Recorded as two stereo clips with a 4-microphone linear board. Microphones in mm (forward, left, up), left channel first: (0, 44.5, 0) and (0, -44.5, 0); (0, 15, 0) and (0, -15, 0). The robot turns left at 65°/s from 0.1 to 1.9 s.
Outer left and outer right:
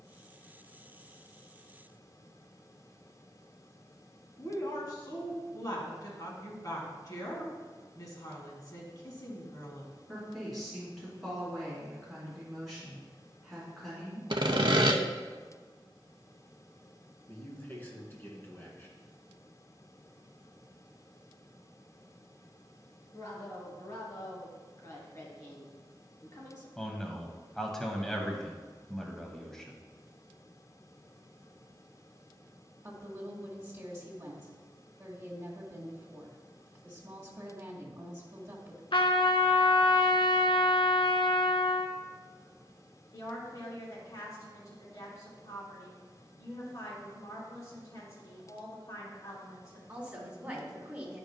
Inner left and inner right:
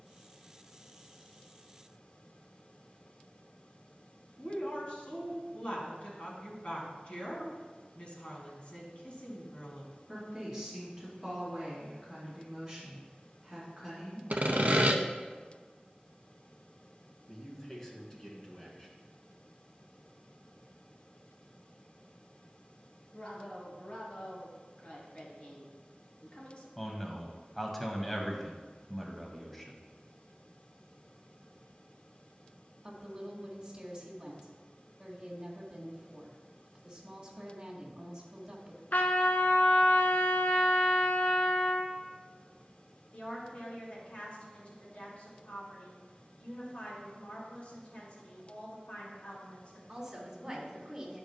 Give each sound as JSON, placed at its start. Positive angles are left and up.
{"t": 4.4, "sound": "a woman speaking", "side_deg": 45, "distance_m": 2.0}
{"t": 10.1, "sound": "a woman speaking", "side_deg": 0, "distance_m": 2.5}
{"t": 14.3, "sound": "sawing", "side_deg": -60, "distance_m": 0.6}
{"t": 17.3, "sound": "a man speaking", "side_deg": 25, "distance_m": 2.0}
{"t": 23.1, "sound": "a woman speaking", "side_deg": 45, "distance_m": 3.0}
{"t": 26.8, "sound": "a man speaking", "side_deg": 5, "distance_m": 1.0}
{"t": 32.8, "sound": "a woman speaking", "side_deg": -30, "distance_m": 1.8}
{"t": 38.9, "sound": "a trumpet", "side_deg": 70, "distance_m": 1.0}
{"t": 43.1, "sound": "a woman speaking", "side_deg": 55, "distance_m": 2.0}
{"t": 49.9, "sound": "a woman speaking", "side_deg": -15, "distance_m": 2.0}